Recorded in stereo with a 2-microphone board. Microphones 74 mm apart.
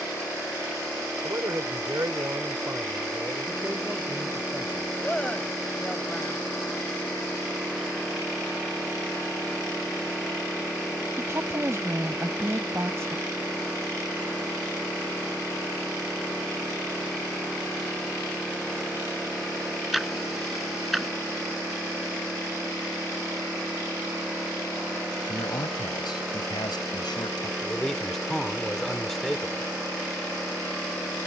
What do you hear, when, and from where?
1.2 s a man speaking: 60° right (ahead or behind); by 4.9 s 30° right (ahead or behind)
5.0 s a man speaking: 15° left (ahead or behind)
11.2 s a woman speaking: 40° right (ahead or behind)
19.9 s ticking: centre (ahead or behind)
25.3 s a man speaking: 85° left
27.6 s a man speaking: 5° left (ahead or behind)